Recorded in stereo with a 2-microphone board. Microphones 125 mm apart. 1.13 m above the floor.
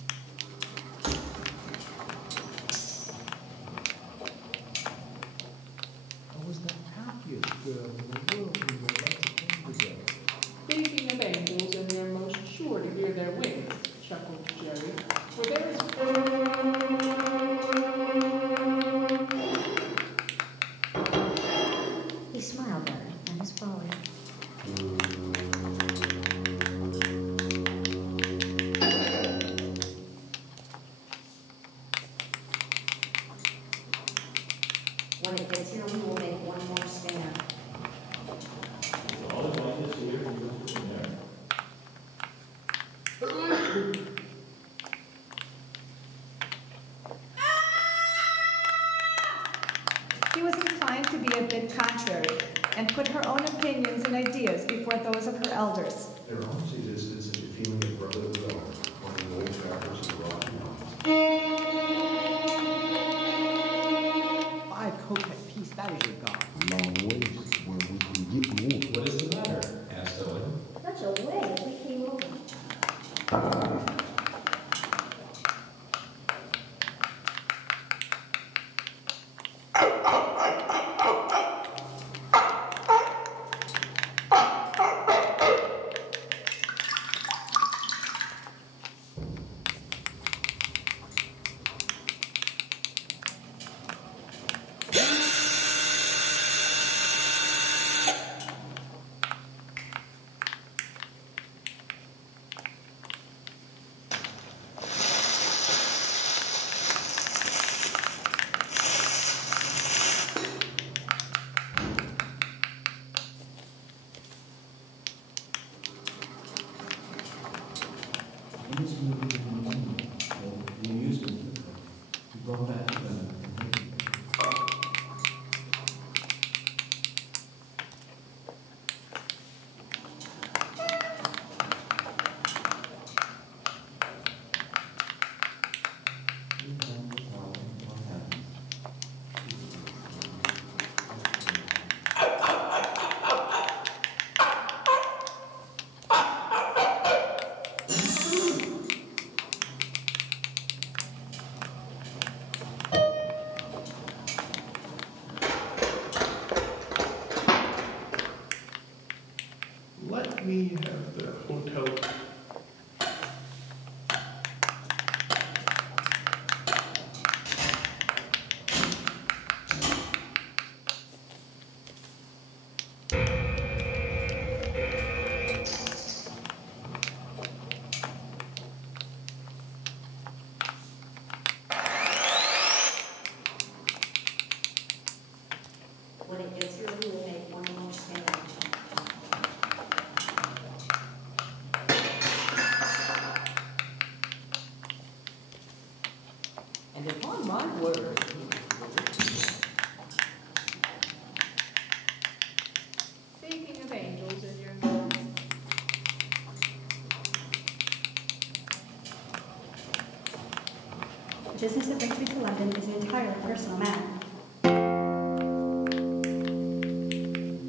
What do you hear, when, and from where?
1.0 s keys jangling: 55° right (ahead or behind), 0.7 m; by 3.1 s 25° right (ahead or behind), 2 m
6.3 s a man speaking: 30° left (ahead or behind), 0.9 m
10.7 s a woman speaking: 45° left (ahead or behind), 1.3 m
16.0 s a violin: 25° right (ahead or behind), 1.1 m
19.3 s dishes clattering: 80° left, 3.5 m
22.3 s a woman speaking: 25° left (ahead or behind), 1.1 m
24.6 s singing: 25° left (ahead or behind), 1.8 m
28.8 s a bell: 45° left (ahead or behind), 2.5 m
35.2 s a woman speaking: 80° right, 2 m
39.0 s a man speaking: 70° left (ahead or behind), 3.5 m
43.2 s a sneeze: 35° right (ahead or behind), 1.6 m
47.4 s a scream: 65° right (ahead or behind), 1.5 m
50.4 s a woman speaking: centre (ahead or behind), 0.7 m
56.2 s a man speaking: 65° left (ahead or behind), 3.5 m
61.0 s a violin: 45° left (ahead or behind), 2.5 m
64.5 s a man speaking: 5° right (ahead or behind), 0.6 m
66.5 s a man speaking: 35° left (ahead or behind), 0.7 m
68.9 s a man speaking: 60° right (ahead or behind), 3.5 m
70.8 s a woman speaking: 20° right (ahead or behind), 1.3 m
73.3 s boiling: 40° left (ahead or behind), 0.7 m
79.7 s a dog barking: 30° right (ahead or behind), 0.8 m
86.5 s dripping: 35° left (ahead or behind), 0.6 m
89.2 s an explosion: 25° right (ahead or behind), 0.9 m
94.9 s a drill: 55° right (ahead or behind), 0.6 m
99.8 s a finger snap: 10° left (ahead or behind), 0.8 m
104.1 s crumpling: 60° left (ahead or behind), 0.6 m
110.4 s cutlery clinking: centre (ahead or behind), 0.7 m
111.7 s a whoosh: 55° right (ahead or behind), 2.5 m
118.7 s a man speaking: 50° right (ahead or behind), 1.9 m
124.4 s a piano: 70° left (ahead or behind), 3.5 m
130.8 s a cat meowing: 25° left (ahead or behind), 0.8 m
136.6 s a man speaking: 60° right (ahead or behind), 2.5 m
142.2 s a dog barking: 45° left (ahead or behind), 1.0 m
147.9 s a zipper: 35° right (ahead or behind), 1.6 m
152.9 s a piano: 55° left (ahead or behind), 4.5 m
155.4 s running footsteps: 20° right (ahead or behind), 1.4 m; by 158.3 s 25° right (ahead or behind), 1.7 m
157.5 s a clap: 30° left (ahead or behind), 0.8 m
160.0 s a man speaking: 70° left (ahead or behind), 1.4 m
162.0 s a clunk: 40° right (ahead or behind), 1.9 m
167.4 s tearing paper: 75° left (ahead or behind), 3.5 m
173.1 s an alarm: 10° left (ahead or behind), 2.5 m
175.6 s a splash: 60° right (ahead or behind), 1.4 m
181.7 s sawing: 10° right (ahead or behind), 0.6 m
186.2 s a woman speaking: 85° left, 4 m
191.9 s breaking glass: 20° right (ahead or behind), 1.5 m
196.9 s a woman speaking: 45° left (ahead or behind), 0.9 m
199.2 s a clunk: 10° left (ahead or behind), 0.9 m
203.4 s a woman speaking: 5° right (ahead or behind), 1.1 m
204.8 s a snare drum: 60° left (ahead or behind), 1.8 m
211.5 s a woman speaking: 75° right (ahead or behind), 1.2 m
214.6 s a guitar: 5° right (ahead or behind), 1.0 m